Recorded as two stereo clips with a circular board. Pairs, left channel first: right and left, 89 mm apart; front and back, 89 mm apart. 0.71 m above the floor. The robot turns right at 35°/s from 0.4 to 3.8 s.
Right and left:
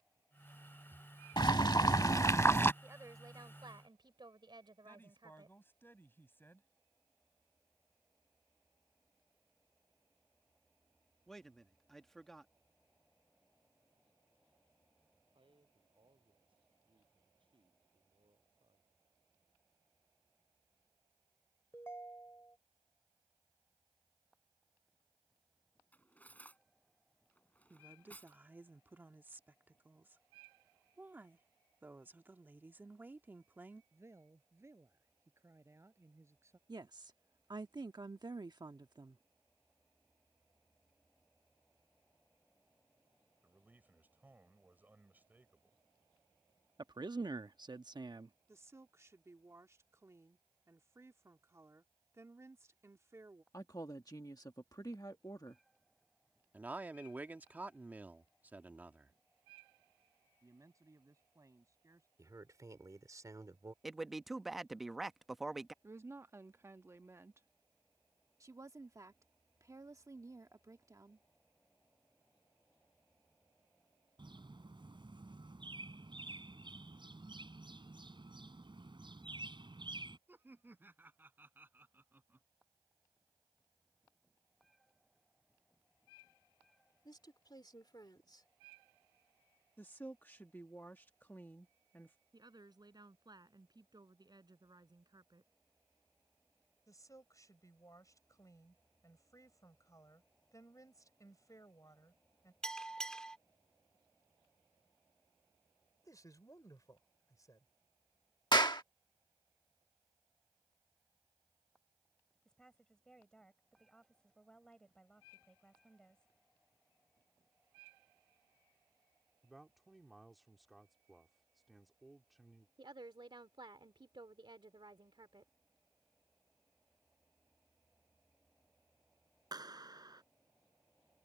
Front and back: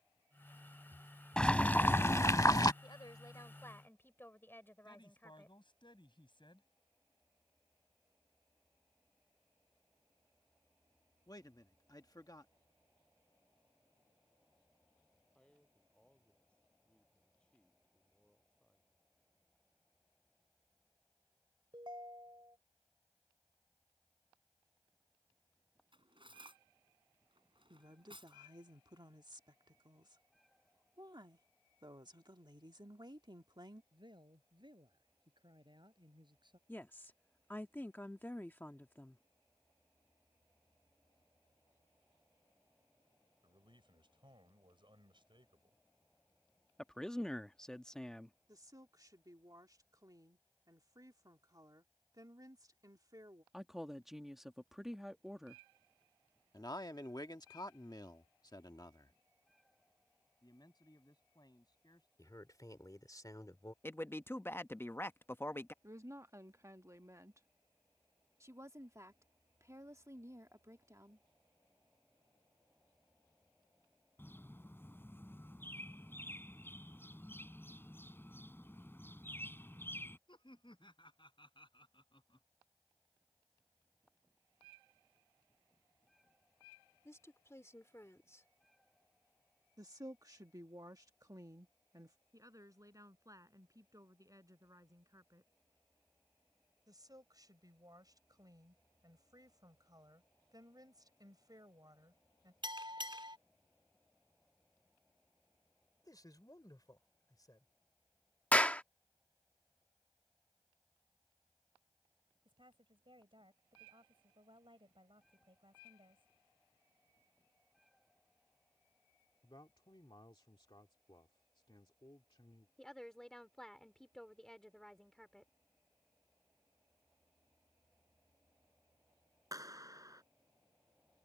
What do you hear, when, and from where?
1.4 s boiling: 80° right; by 2.7 s 30° right
2.8 s a woman speaking: 30° left; by 5.6 s 65° left
4.8 s a man speaking: 25° right
11.3 s a man speaking: 5° right
15.3 s a man speaking: 80° left
21.7 s a ringtone: 150° right
25.9 s cutlery clinking: 160° right
27.7 s a woman speaking: 155° left
33.9 s a man speaking: 150° left
36.7 s a woman speaking: 65° left
43.4 s a man speaking: 160° left
46.8 s a man speaking: 80° left
48.5 s a woman speaking: 140° left
53.5 s a woman speaking: 95° right
56.5 s a man speaking: 25° left
60.4 s a man speaking: 40° left
62.2 s a man speaking: 45° left
63.8 s a man speaking: 5° left
65.8 s a woman speaking: 140° left
68.4 s a woman speaking: 130° left
74.2 s a bird: 65° left
80.3 s laughter: 25° left
87.0 s a woman speaking: 55° right
89.8 s a woman speaking: 150° right
92.3 s a woman speaking: 130° left
96.9 s a woman speaking: 140° right
102.6 s a bell: 170° right
106.0 s a man speaking: 45° right
108.5 s a clap: 70° right
112.5 s a woman speaking: 170° right
119.4 s a man speaking: straight ahead
122.8 s a woman speaking: 80° left
129.5 s a clap: 130° left